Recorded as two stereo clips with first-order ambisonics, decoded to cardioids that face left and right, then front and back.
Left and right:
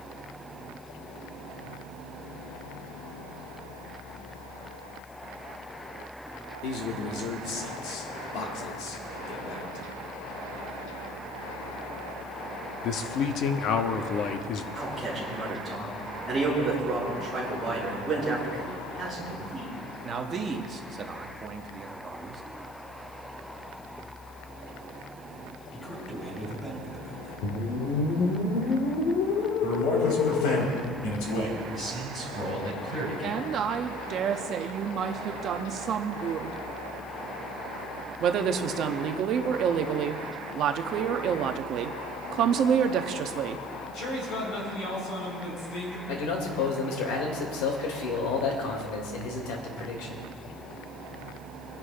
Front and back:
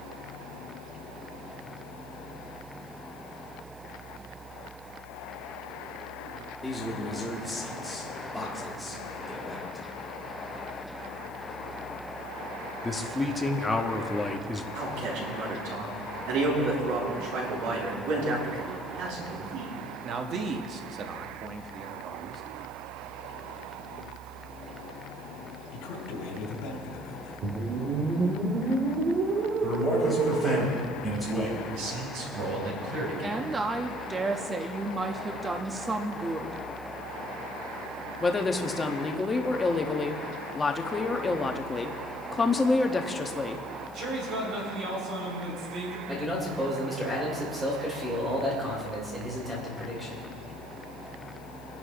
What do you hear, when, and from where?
6.6 s a man speaking: 90° left, 1.8 m
12.8 s a man speaking: 75° left, 0.8 m
14.8 s a man speaking: straight behind, 5 m
20.0 s a man speaking: 145° right, 1.1 m
25.7 s a man speaking: 5° left, 3.5 m
27.4 s a whoosh: 125° left, 1.4 m
29.6 s a man speaking: 90° left, 4.5 m
31.7 s a man speaking: 165° left, 6.5 m
33.2 s a woman speaking: 115° right, 0.7 m
38.2 s a woman speaking: 70° right, 0.9 m
43.9 s a man speaking: 135° left, 6.5 m
46.1 s a man speaking: 95° left, 2.5 m